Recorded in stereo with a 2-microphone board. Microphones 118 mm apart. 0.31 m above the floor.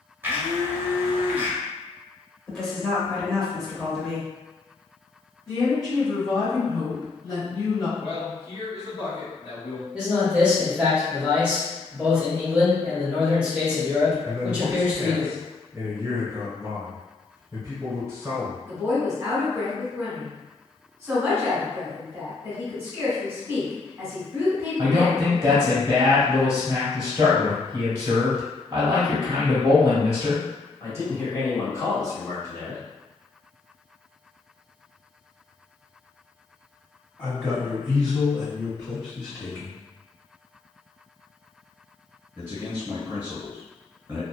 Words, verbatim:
But this is not quite enough, Mister Balderby. The energy of reviving hope lent new life. Well, here is a bucket that will... Is not this, in fact, the vice, both in England and the northern states of Europe, which appears to be... In a year gone by, when people looked sour. The boy was out of breath with running. So much out of breath, in fact, that he could scarcely speak as he threw the paper... I don't think that's a bad little snack to start with, he observed. I like your kind of bowling, mister. I didn't hear anyone call us, remarked Ned. I've got your easel and your place is taken. It's against my principles. And it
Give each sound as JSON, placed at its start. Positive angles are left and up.
{"t": 0.2, "sound": "a blender", "side_deg": -15, "distance_m": 0.5}
{"t": 2.5, "sound": "a woman speaking", "side_deg": 5, "distance_m": 0.8}
{"t": 5.5, "sound": "a woman speaking", "side_deg": 30, "distance_m": 1.3}
{"t": 8.0, "sound": "a man speaking", "side_deg": 45, "distance_m": 1.6}
{"t": 9.9, "sound": "a man speaking", "side_deg": -10, "distance_m": 1.5}
{"t": 14.2, "sound": "a man speaking", "side_deg": -25, "distance_m": 1.2}
{"t": 18.7, "sound": "a woman speaking", "side_deg": -10, "distance_m": 1.0}
{"t": 24.8, "sound": "a man speaking", "side_deg": -25, "distance_m": 0.9}
{"t": 30.8, "sound": "a man speaking", "side_deg": 25, "distance_m": 1.1}
{"t": 37.2, "sound": "a man speaking", "side_deg": 35, "distance_m": 1.4}
{"t": 42.4, "sound": "a man speaking", "side_deg": -20, "distance_m": 1.4}